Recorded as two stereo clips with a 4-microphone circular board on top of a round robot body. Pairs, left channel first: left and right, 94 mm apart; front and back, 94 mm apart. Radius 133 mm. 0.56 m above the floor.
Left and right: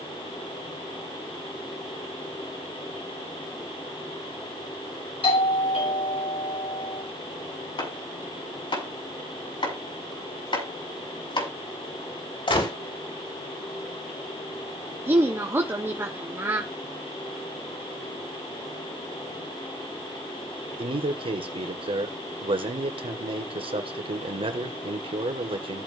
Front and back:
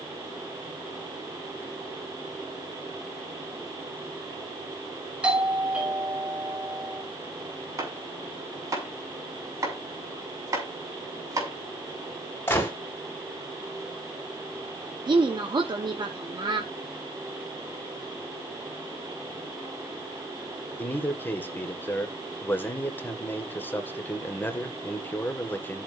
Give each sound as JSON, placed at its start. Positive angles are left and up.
{"t": 5.2, "sound": "a doorbell", "azimuth_deg": 100, "distance_m": 5.0}
{"t": 7.8, "sound": "chopping", "azimuth_deg": 125, "distance_m": 6.5}
{"t": 12.5, "sound": "a gunshot", "azimuth_deg": 65, "distance_m": 4.0}
{"t": 15.1, "sound": "a woman speaking", "azimuth_deg": -155, "distance_m": 1.5}
{"t": 20.8, "sound": "a man speaking", "azimuth_deg": -70, "distance_m": 2.0}